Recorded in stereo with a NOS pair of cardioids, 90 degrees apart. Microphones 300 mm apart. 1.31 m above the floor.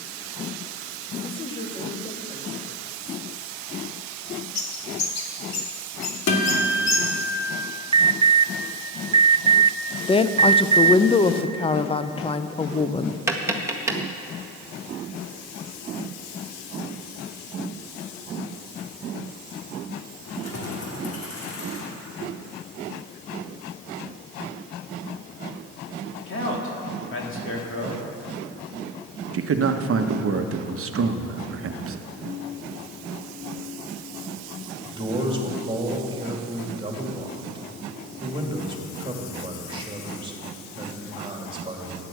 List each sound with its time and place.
1.2 s a woman speaking: 20° left, 2.5 m
4.5 s a bird: 60° left, 2.5 m
6.3 s a guitar: 70° left, 2.5 m
7.9 s an alarm: 20° right, 0.6 m
10.1 s a woman speaking: 20° left, 0.7 m
13.3 s tapping: 10° right, 1.6 m
20.2 s keys jangling: 55° left, 2.5 m
26.3 s a man speaking: 40° left, 2.5 m
29.3 s a man speaking: 45° right, 1.2 m
34.8 s a man speaking: 15° right, 2.5 m